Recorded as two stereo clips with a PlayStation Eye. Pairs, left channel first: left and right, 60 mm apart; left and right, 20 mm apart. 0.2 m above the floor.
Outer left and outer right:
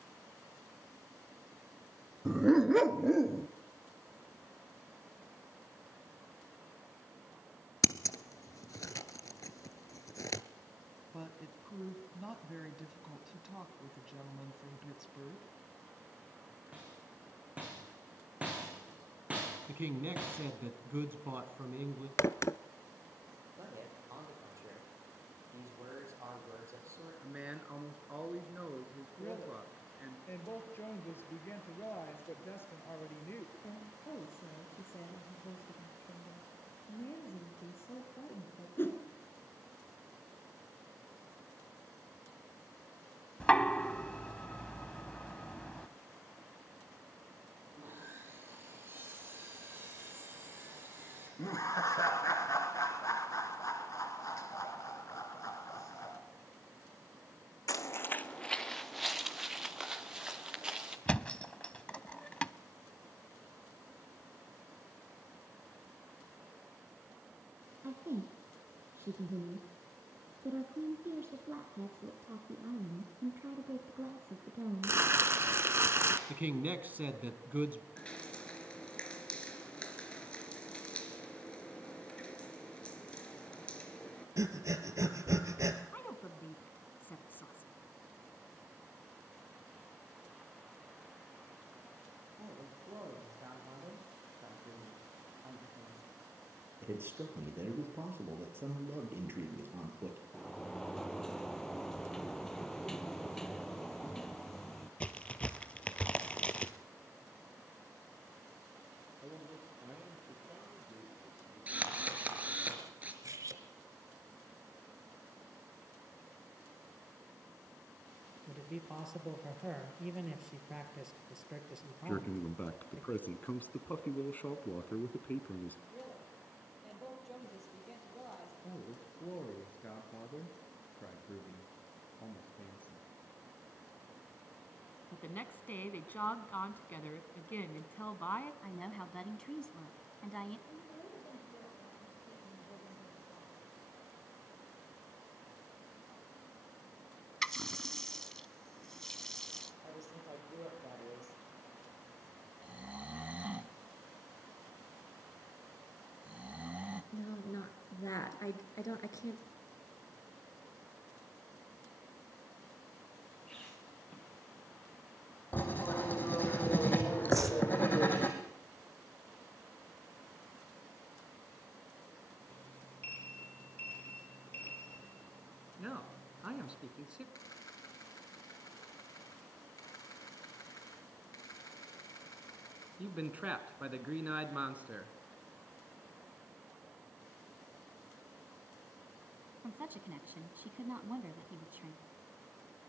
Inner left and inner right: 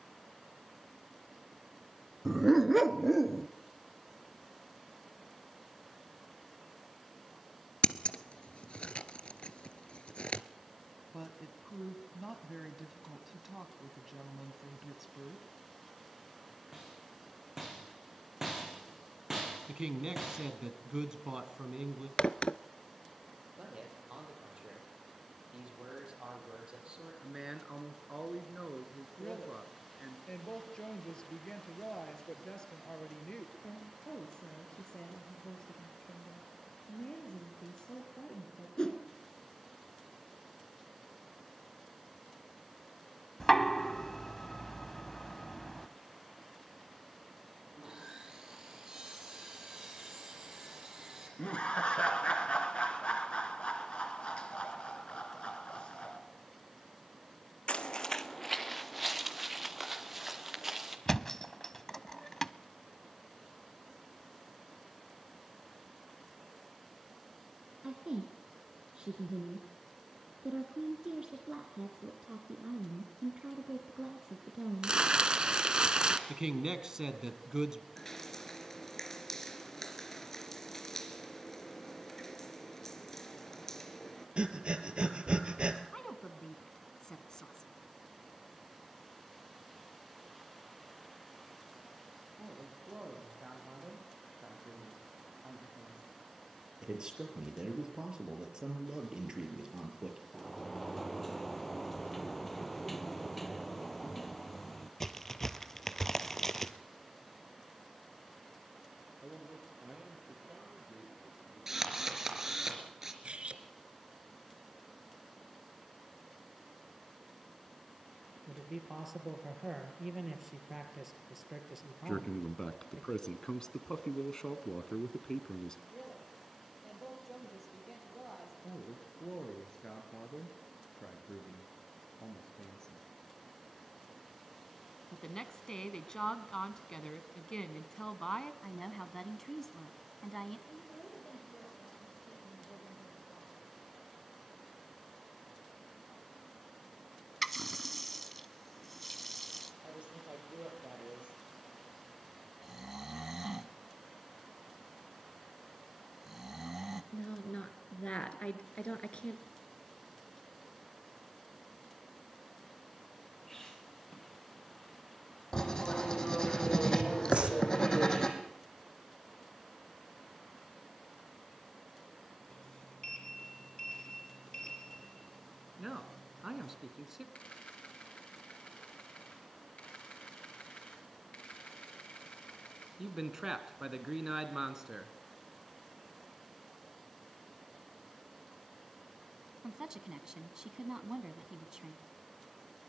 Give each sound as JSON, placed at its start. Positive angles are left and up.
{"t": 2.2, "sound": "a dog barking", "side_deg": -10, "distance_m": 0.5}
{"t": 7.8, "sound": "scissors", "side_deg": 70, "distance_m": 0.8}
{"t": 11.1, "sound": "a woman speaking", "side_deg": -10, "distance_m": 1.4}
{"t": 16.7, "sound": "a rattle", "side_deg": -20, "distance_m": 6.5}
{"t": 19.7, "sound": "a man speaking", "side_deg": -40, "distance_m": 1.9}
{"t": 22.2, "sound": "a crack", "side_deg": 55, "distance_m": 0.5}
{"t": 23.6, "sound": "a man speaking", "side_deg": -55, "distance_m": 6.5}
{"t": 27.2, "sound": "a man speaking", "side_deg": -20, "distance_m": 2.0}
{"t": 29.2, "sound": "a woman speaking", "side_deg": 40, "distance_m": 4.0}
{"t": 33.6, "sound": "a woman speaking", "side_deg": 45, "distance_m": 4.0}
{"t": 38.8, "sound": "a whoosh", "side_deg": 40, "distance_m": 2.5}
{"t": 43.4, "sound": "knocking", "side_deg": 20, "distance_m": 0.7}
{"t": 47.7, "sound": "sawing", "side_deg": -35, "distance_m": 7.5}
{"t": 51.4, "sound": "laughter", "side_deg": 65, "distance_m": 2.5}
{"t": 57.7, "sound": "footsteps", "side_deg": 70, "distance_m": 0.7}
{"t": 61.1, "sound": "a thud", "side_deg": 20, "distance_m": 0.5}
{"t": 67.8, "sound": "a woman speaking", "side_deg": -45, "distance_m": 2.0}
{"t": 74.8, "sound": "crumpling", "side_deg": -45, "distance_m": 1.4}
{"t": 76.3, "sound": "a man speaking", "side_deg": -30, "distance_m": 1.9}
{"t": 78.0, "sound": "dripping", "side_deg": 20, "distance_m": 3.5}
{"t": 84.4, "sound": "breathing", "side_deg": -60, "distance_m": 1.9}
{"t": 85.9, "sound": "a woman speaking", "side_deg": 35, "distance_m": 1.7}
{"t": 92.4, "sound": "a man speaking", "side_deg": -60, "distance_m": 8.0}
{"t": 96.8, "sound": "a man speaking", "side_deg": -40, "distance_m": 5.0}
{"t": 100.3, "sound": "a sliding door", "side_deg": 10, "distance_m": 1.0}
{"t": 105.0, "sound": "a crack", "side_deg": 20, "distance_m": 1.3}
{"t": 109.2, "sound": "a man speaking", "side_deg": -25, "distance_m": 5.0}
{"t": 111.7, "sound": "a drill", "side_deg": -25, "distance_m": 4.0}
{"t": 113.2, "sound": "cutlery clinking", "side_deg": -65, "distance_m": 1.8}
{"t": 118.5, "sound": "a man speaking", "side_deg": -10, "distance_m": 4.5}
{"t": 122.0, "sound": "a man speaking", "side_deg": 30, "distance_m": 1.6}
{"t": 125.9, "sound": "a woman speaking", "side_deg": 0, "distance_m": 6.5}
{"t": 128.6, "sound": "a man speaking", "side_deg": 25, "distance_m": 4.0}
{"t": 135.1, "sound": "a woman speaking", "side_deg": 35, "distance_m": 1.4}
{"t": 138.6, "sound": "a woman speaking", "side_deg": 15, "distance_m": 1.5}
{"t": 140.7, "sound": "a woman speaking", "side_deg": 35, "distance_m": 8.0}
{"t": 147.4, "sound": "a running tap", "side_deg": 10, "distance_m": 1.1}
{"t": 149.8, "sound": "a woman speaking", "side_deg": -75, "distance_m": 4.5}
{"t": 152.6, "sound": "snoring", "side_deg": -25, "distance_m": 1.0}
{"t": 157.1, "sound": "a woman speaking", "side_deg": 70, "distance_m": 2.5}
{"t": 163.5, "sound": "a squeak", "side_deg": 15, "distance_m": 4.5}
{"t": 165.5, "sound": "writing", "side_deg": 30, "distance_m": 3.0}
{"t": 167.3, "sound": "chopping", "side_deg": -60, "distance_m": 2.5}
{"t": 172.5, "sound": "a sliding door", "side_deg": 30, "distance_m": 2.5}
{"t": 175.8, "sound": "a man speaking", "side_deg": -15, "distance_m": 2.5}
{"t": 177.3, "sound": "a camera shutter", "side_deg": 85, "distance_m": 5.5}
{"t": 183.0, "sound": "a man speaking", "side_deg": -25, "distance_m": 2.0}
{"t": 189.6, "sound": "a woman speaking", "side_deg": -30, "distance_m": 1.6}